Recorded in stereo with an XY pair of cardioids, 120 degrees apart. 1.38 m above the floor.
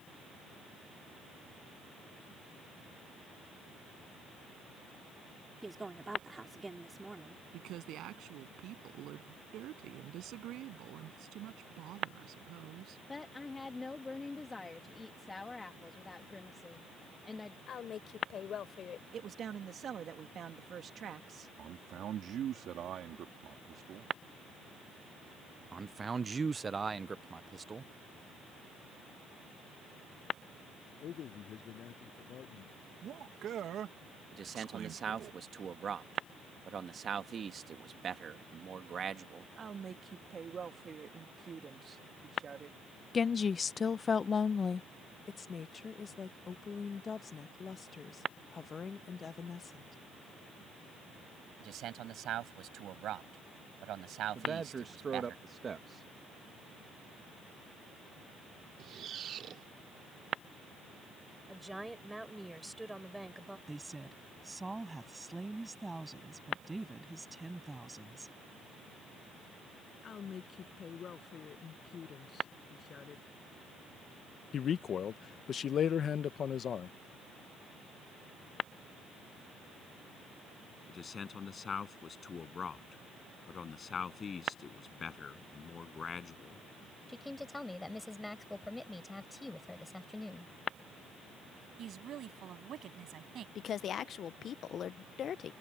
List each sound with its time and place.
5.6 s a woman speaking: 15° right
7.5 s a woman speaking: 70° right
13.1 s a woman speaking: 20° left
17.7 s a woman speaking: 50° left
19.1 s a man speaking: 50° right
21.6 s a man speaking: 55° right
25.7 s a man speaking: 25° right
31.0 s a man speaking: 55° left
33.0 s a man speaking: 55° right
34.3 s a man speaking: 40° right
39.6 s a woman speaking: 35° right
43.1 s a woman speaking: 35° left
45.3 s a woman speaking: 35° left
51.6 s a man speaking: 60° right
54.4 s a man speaking: 35° right
58.8 s a squeak: 55° right
61.5 s a woman speaking: 5° right
63.7 s a woman speaking: 15° right
70.0 s a woman speaking: 40° left
74.5 s a man speaking: 45° left
80.9 s a man speaking: 35° left
87.1 s a woman speaking: 10° left
91.8 s a woman speaking: 55° right
93.5 s a woman speaking: 50° left